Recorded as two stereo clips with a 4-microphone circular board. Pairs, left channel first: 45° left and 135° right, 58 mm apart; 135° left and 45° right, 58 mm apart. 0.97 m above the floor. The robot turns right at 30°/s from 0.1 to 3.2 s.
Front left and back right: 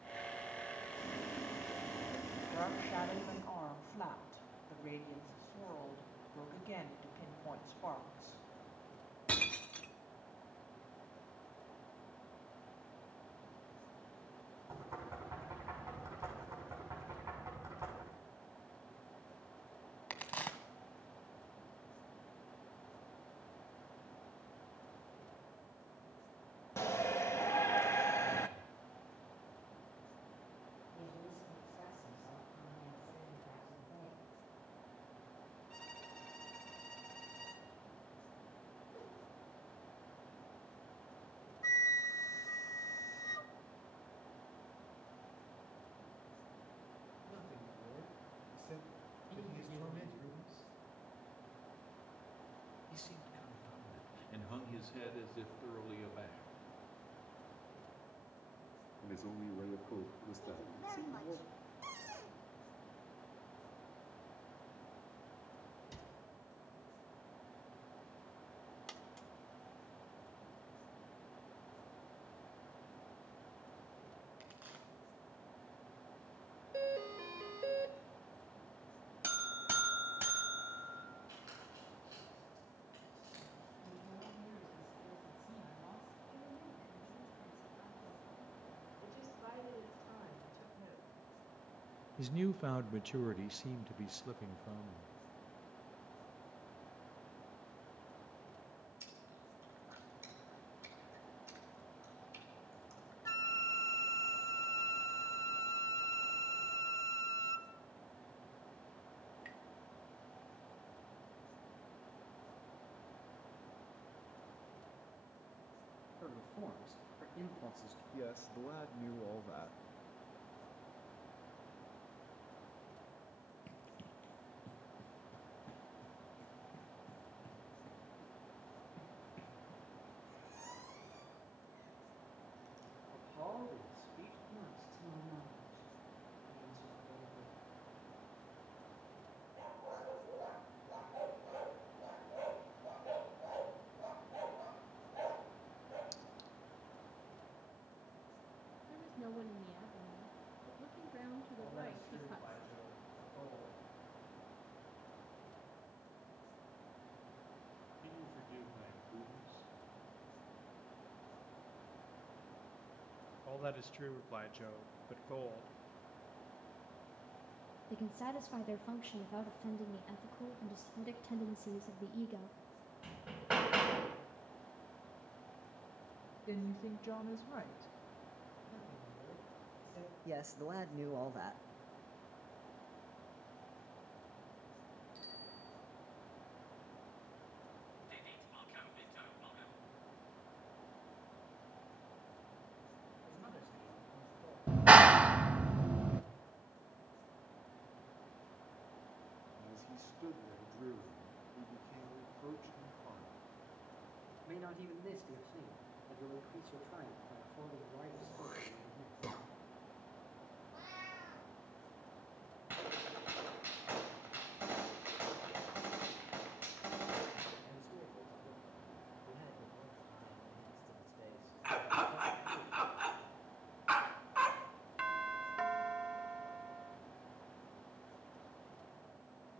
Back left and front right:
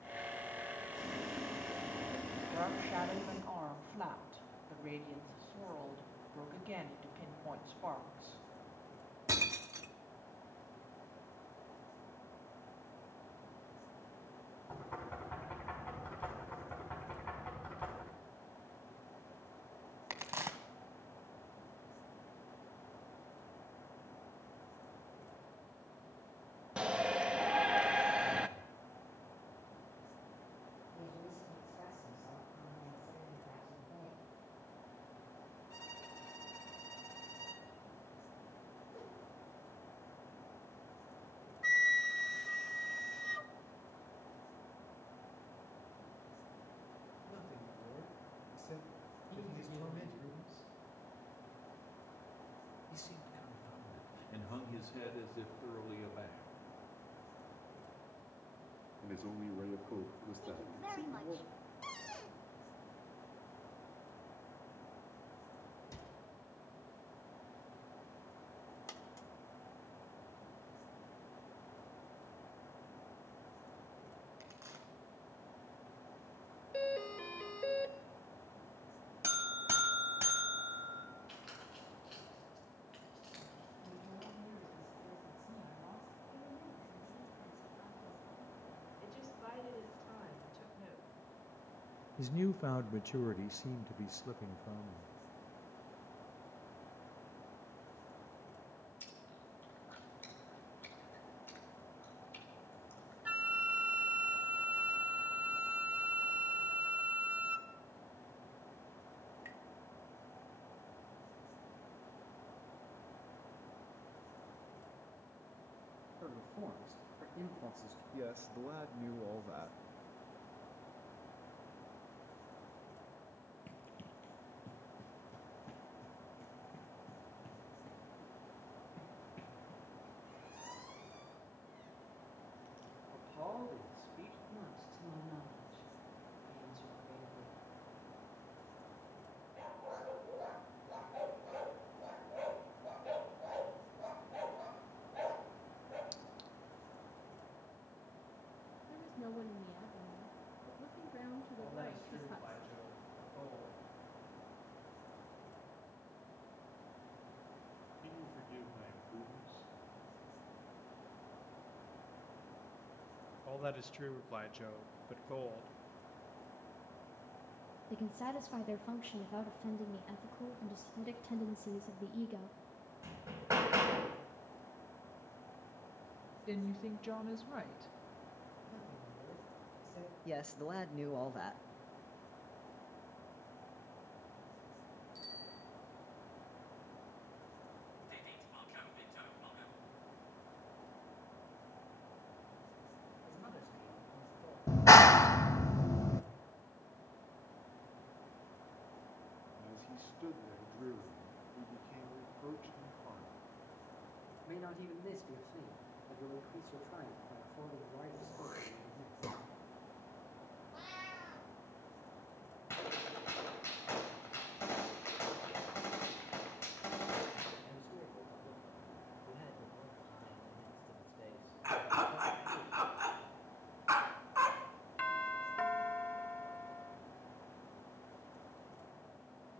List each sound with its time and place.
0.9 s boiling: 30° left, 5 m; by 3.4 s 100° left, 5 m
2.4 s a woman speaking: 15° right, 2.5 m; by 8.4 s 10° left, 2.5 m
9.3 s breaking glass: 20° right, 0.8 m
14.7 s knocking: 165° right, 7.5 m
20.1 s a crack: 15° right, 1.7 m
26.8 s a shout: 25° left, 1.4 m
30.9 s a woman speaking: 110° left, 5.5 m
35.7 s a violin: 120° left, 2.5 m
38.9 s a whoosh: 105° left, 6 m
41.6 s a flute: 55° left, 0.6 m
47.3 s a man speaking: 160° left, 4 m
49.3 s a man speaking: 155° left, 8.5 m
52.9 s a man speaking: 115° left, 2.5 m
59.0 s a man speaking: 10° left, 2 m
60.4 s a woman speaking: 15° left, 1.7 m
61.8 s a cupboard door: 155° right, 0.7 m
65.9 s a cupboard door: 135° left, 3.5 m
68.9 s a dropped coin: 125° left, 1.2 m
74.4 s a crack: 80° right, 3 m
76.7 s a doorbell: 160° right, 1.5 m
79.2 s a buzzer: 85° right, 3 m
81.3 s a squeak: 130° right, 8 m
83.8 s a man speaking: 60° right, 5.5 m
86.2 s a woman speaking: 155° left, 7 m
89.0 s a woman speaking: 140° right, 4 m
92.2 s a man speaking: 140° left, 0.7 m
99.0 s chewing: 175° right, 3.5 m
103.2 s a flute: 20° left, 1.0 m
109.5 s tapping: 70° right, 0.8 m
116.2 s a man speaking: 40° right, 1.4 m
118.1 s a man speaking: straight ahead, 0.8 m
123.7 s running footsteps: 100° left, 1.3 m
130.2 s a squeak: 110° right, 3.5 m
133.1 s a man speaking: 100° right, 2 m
134.5 s a woman speaking: 115° right, 3.5 m
139.6 s a dog barking: 120° right, 6.5 m
146.1 s a clink: 20° left, 0.8 m
148.9 s a woman speaking: 160° left, 1.1 m
151.6 s a man speaking: 85° left, 5.5 m
158.0 s a man speaking: straight behind, 3 m
163.4 s a man speaking: 75° left, 0.9 m
167.9 s a woman speaking: 95° left, 0.9 m
173.0 s hammering: 65° right, 4 m
176.5 s a woman speaking: 55° left, 1.4 m
178.7 s a man speaking: 105° left, 4 m
180.2 s a man speaking: 150° right, 0.9 m
185.2 s a bicycle bell: 110° left, 3.5 m
188.1 s whispering: 110° left, 3 m
193.3 s a man speaking: 165° left, 4.5 m
194.7 s a clap: 160° left, 0.5 m
199.5 s a man speaking: 100° right, 1.8 m
204.5 s a man speaking: 165° left, 2.5 m
208.1 s throat clearing: 115° left, 2 m
210.7 s a cat meowing: 135° right, 3.5 m
212.7 s a gunshot: 175° left, 4.5 m
217.6 s a man speaking: 170° right, 3 m
221.6 s a dog barking: 70° right, 3 m
225.0 s a doorbell: 165° left, 0.8 m